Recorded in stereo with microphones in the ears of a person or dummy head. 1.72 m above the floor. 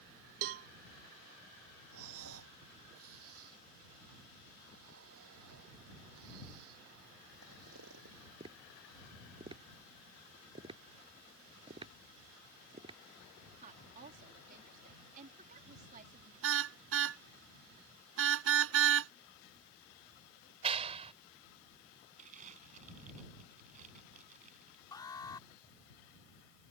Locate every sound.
0.4 s a cowbell: 50° right (ahead or behind)
1.9 s breathing: 85° right
8.4 s tapping: 25° right (ahead or behind)
13.6 s a woman speaking: 45° right (ahead or behind)
16.4 s a car horn: 75° right (ahead or behind)
20.6 s a clap: 35° right (ahead or behind)
22.2 s crumpling: 40° right (ahead or behind)
24.9 s an alarm: 20° left (ahead or behind)